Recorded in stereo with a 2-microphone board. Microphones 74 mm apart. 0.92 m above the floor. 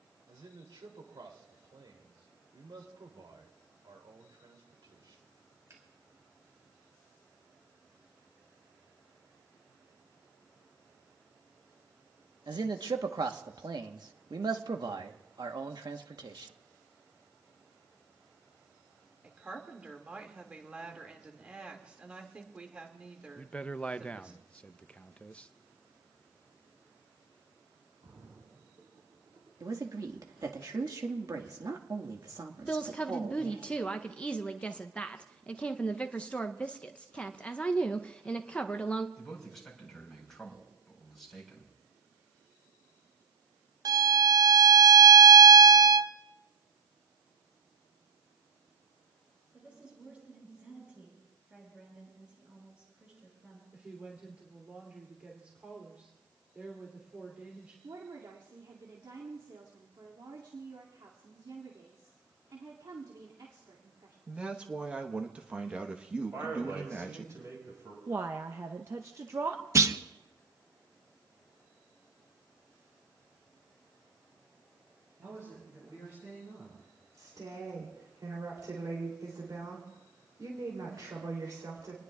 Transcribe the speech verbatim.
As in the trip across the plains, we must provide our own transportation. As in the trip across the plains, we must provide our own transportation. A carpenter might have a ladder and an axe, and I think we have neither. You'd better lie down, said the Countess. It was agreed that the truce should embrace not only the sovereigns, Phil's coveted booty, too. I could easily guess at that. It came from the vicar's store of biscuits, kept, as I knew, in a cupboard along... They both expected her to make trouble, but were mistaken. But this is worse than insanity, cried Brandon as he almost pushed her from it. If he went into the laundry to get his collars, there were the four Danish... Mortimer Darcy had been a diamond salesman for a large New York house in his younger days, and had come to be an expert in fashion. And that's why I wanted to find out if you could do any magic. To make the fur... Why, I haven't touched a drop. How is it that we are staying on? Stay, interrupted Lady Isabel. You need not trouble yourself to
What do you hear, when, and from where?
0.3 s a man speaking: 80° right, 3 m
5.7 s a finger snap: 40° right (ahead or behind), 5 m
12.5 s a man speaking: 65° right (ahead or behind), 1.1 m
19.2 s a woman speaking: 15° right (ahead or behind), 1.9 m
23.4 s a man speaking: 15° left (ahead or behind), 0.6 m
28.0 s a splash: 55° right (ahead or behind), 4.5 m
29.6 s a man speaking: 50° right (ahead or behind), 1.6 m
32.7 s a woman speaking: 15° left (ahead or behind), 0.6 m
39.2 s a man speaking: 5° left (ahead or behind), 4.5 m
43.9 s a violin: 55° right (ahead or behind), 0.5 m
49.5 s a woman speaking: 15° right (ahead or behind), 10 m
53.7 s a woman speaking: 20° right (ahead or behind), 2.5 m
57.8 s a woman speaking: 70° right (ahead or behind), 2.5 m
64.3 s a man speaking: 15° right (ahead or behind), 1.0 m
66.3 s a man speaking: 40° right (ahead or behind), 5.5 m
68.1 s a woman speaking: 35° right (ahead or behind), 0.7 m
69.8 s a clunk: 40° right (ahead or behind), 0.6 m
75.2 s a man speaking: 40° right (ahead or behind), 7 m
77.2 s a woman speaking: 50° right (ahead or behind), 3 m